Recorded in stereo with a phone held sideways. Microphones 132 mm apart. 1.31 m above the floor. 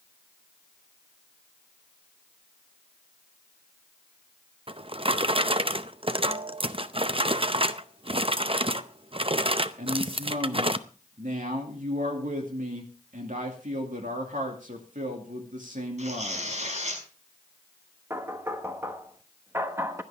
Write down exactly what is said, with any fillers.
In this moment, now you are with me, and I feel that our hearts are filled with the same love.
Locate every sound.
4.7 s a drawer: 45° right (ahead or behind), 0.6 m
9.8 s a woman speaking: 80° right, 2.5 m
16.0 s tearing paper: 65° right (ahead or behind), 5 m
18.1 s knocking: 20° right (ahead or behind), 1.2 m